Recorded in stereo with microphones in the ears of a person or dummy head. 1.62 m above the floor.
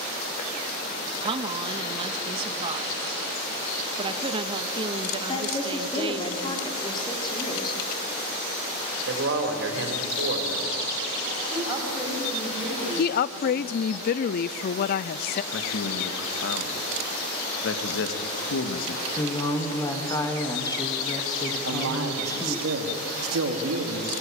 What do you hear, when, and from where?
1.2 s a woman speaking: 30° right (ahead or behind), 1.6 m
5.3 s a woman speaking: 25° left (ahead or behind), 3.5 m
9.1 s a man speaking: 60° right (ahead or behind), 4 m
11.5 s a woman speaking: 15° right (ahead or behind), 5.5 m
13.0 s a woman speaking: 55° left (ahead or behind), 0.5 m
15.5 s a man speaking: 80° left, 2.0 m
19.2 s a woman speaking: 25° left (ahead or behind), 2 m
21.6 s a man speaking: 80° right, 3 m